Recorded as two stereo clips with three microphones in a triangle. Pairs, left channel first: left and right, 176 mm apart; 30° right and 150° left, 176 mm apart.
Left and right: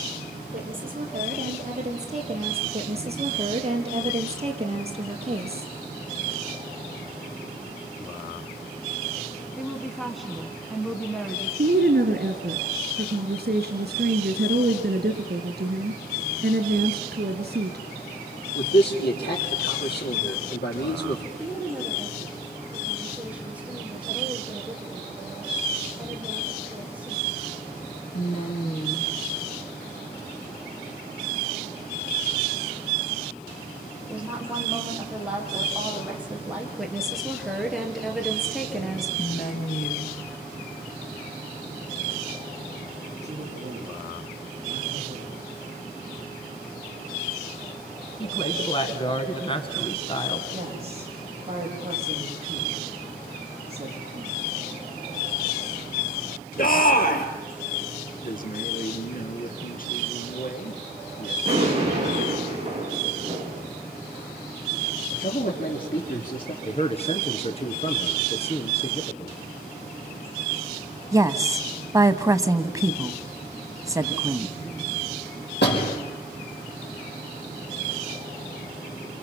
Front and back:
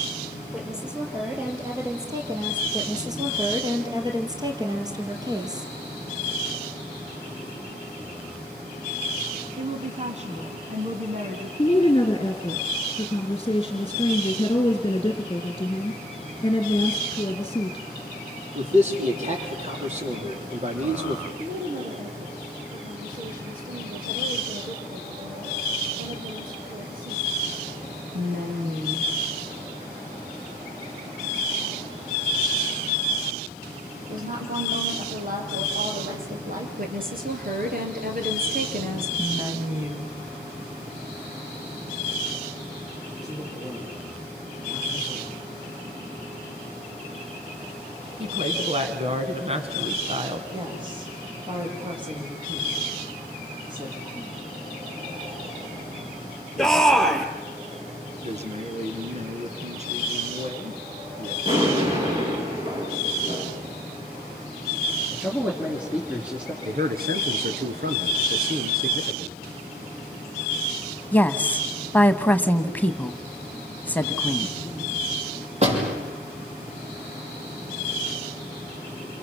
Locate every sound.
0.5 s a woman speaking: 120° right, 5 m; by 2.6 s 145° right, 5 m
2.7 s a woman speaking: 140° right, 4 m
9.6 s a woman speaking: straight behind, 1.7 m
11.6 s a woman speaking: 95° right, 3 m
18.6 s a man speaking: 105° left, 6 m
21.4 s a woman speaking: 170° right, 7 m
28.1 s a woman speaking: 130° left, 2.5 m
34.1 s a woman speaking: 170° right, 6.5 m
36.8 s a woman speaking: straight behind, 4 m
39.2 s a woman speaking: 85° left, 2 m
43.2 s a man speaking: 140° right, 9.5 m
48.2 s a woman speaking: 130° left, 1.9 m
50.5 s a woman speaking: 145° right, 9 m
56.6 s a shout: 60° left, 3.5 m
58.2 s a man speaking: 110° left, 2.5 m
61.5 s an explosion: 150° right, 9.5 m
65.1 s a man speaking: 70° left, 2.5 m
66.7 s a man speaking: 140° left, 2.5 m
71.1 s a woman speaking: 90° right, 1.1 m
75.6 s a door slam: 100° left, 5.5 m